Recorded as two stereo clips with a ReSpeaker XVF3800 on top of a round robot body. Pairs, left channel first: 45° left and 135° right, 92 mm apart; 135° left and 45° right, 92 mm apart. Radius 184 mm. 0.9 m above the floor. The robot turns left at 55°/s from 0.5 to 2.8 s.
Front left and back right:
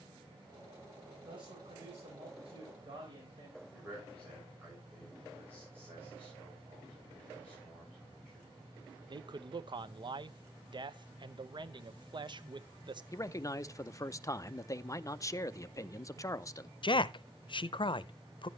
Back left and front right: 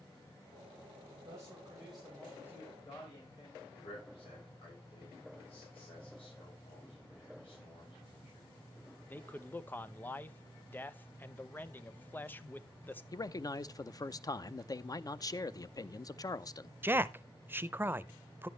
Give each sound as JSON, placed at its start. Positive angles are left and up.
{"t": 1.1, "sound": "a man speaking", "azimuth_deg": -90, "distance_m": 4.5}
{"t": 3.7, "sound": "a man speaking", "azimuth_deg": 160, "distance_m": 6.0}
{"t": 9.1, "sound": "a man speaking", "azimuth_deg": -160, "distance_m": 0.9}
{"t": 13.1, "sound": "a man speaking", "azimuth_deg": 95, "distance_m": 0.7}
{"t": 16.8, "sound": "a man speaking", "azimuth_deg": 20, "distance_m": 0.7}